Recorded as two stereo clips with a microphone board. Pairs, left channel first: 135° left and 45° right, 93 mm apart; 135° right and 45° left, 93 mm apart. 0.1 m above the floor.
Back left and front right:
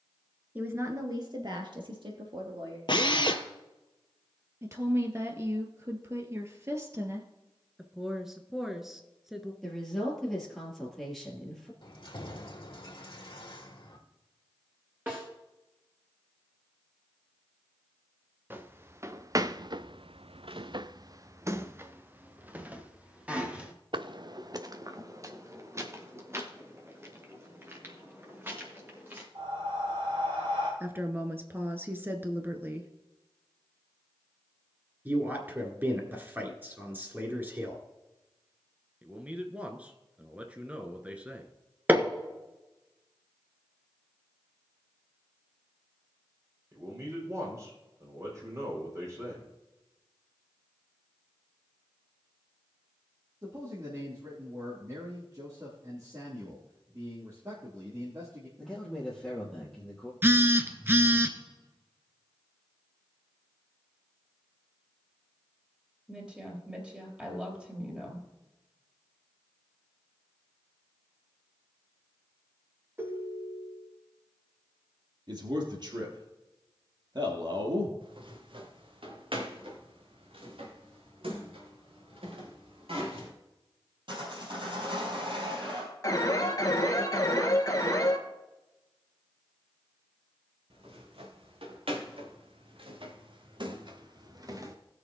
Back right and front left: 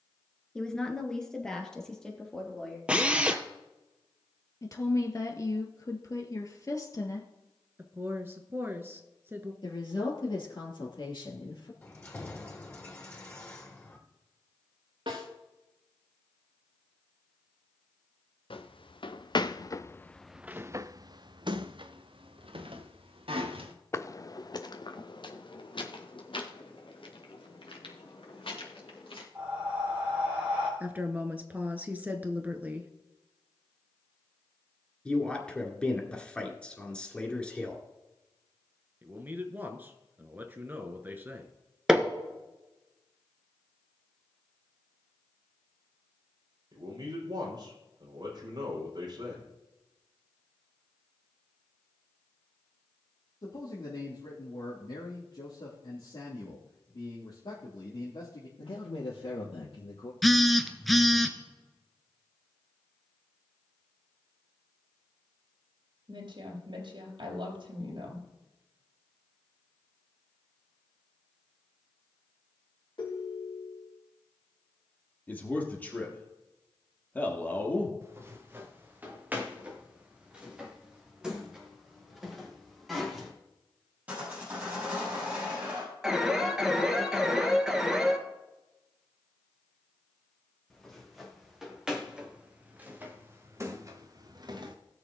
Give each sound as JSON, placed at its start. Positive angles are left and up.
{"t": 0.6, "sound": "a woman speaking", "azimuth_deg": -65, "distance_m": 1.2}
{"t": 2.9, "sound": "a drill", "azimuth_deg": 120, "distance_m": 1.0}
{"t": 4.6, "sound": "a woman speaking", "azimuth_deg": -95, "distance_m": 1.8}
{"t": 7.8, "sound": "a woman speaking", "azimuth_deg": 35, "distance_m": 1.3}
{"t": 9.6, "sound": "a woman speaking", "azimuth_deg": -140, "distance_m": 2.0}
{"t": 11.8, "sound": "keys jangling", "azimuth_deg": 160, "distance_m": 2.5}
{"t": 15.1, "sound": "a snare drum", "azimuth_deg": 20, "distance_m": 4.0}
{"t": 18.5, "sound": "footsteps", "azimuth_deg": -115, "distance_m": 1.2}
{"t": 23.9, "sound": "footsteps", "azimuth_deg": -75, "distance_m": 0.7}
{"t": 29.4, "sound": "breathing", "azimuth_deg": -20, "distance_m": 5.5}
{"t": 30.8, "sound": "a woman speaking", "azimuth_deg": -10, "distance_m": 1.2}
{"t": 35.0, "sound": "a man speaking", "azimuth_deg": -70, "distance_m": 1.8}
{"t": 39.0, "sound": "a man speaking", "azimuth_deg": 10, "distance_m": 1.2}
{"t": 41.9, "sound": "hammering", "azimuth_deg": -30, "distance_m": 1.3}
{"t": 46.7, "sound": "a man speaking", "azimuth_deg": 10, "distance_m": 4.5}
{"t": 53.4, "sound": "a man speaking", "azimuth_deg": -100, "distance_m": 3.5}
{"t": 58.6, "sound": "a man speaking", "azimuth_deg": -135, "distance_m": 3.0}
{"t": 60.2, "sound": "a phone buzzing", "azimuth_deg": -45, "distance_m": 0.8}
{"t": 66.1, "sound": "a woman speaking", "azimuth_deg": 30, "distance_m": 3.5}
{"t": 73.0, "sound": "a ringtone", "azimuth_deg": -105, "distance_m": 3.0}
{"t": 75.3, "sound": "a man speaking", "azimuth_deg": -65, "distance_m": 2.5}
{"t": 78.0, "sound": "footsteps", "azimuth_deg": -15, "distance_m": 2.0}
{"t": 84.1, "sound": "sawing", "azimuth_deg": -30, "distance_m": 5.0}
{"t": 86.0, "sound": "an alarm", "azimuth_deg": 130, "distance_m": 1.5}
{"t": 90.7, "sound": "footsteps", "azimuth_deg": -45, "distance_m": 4.0}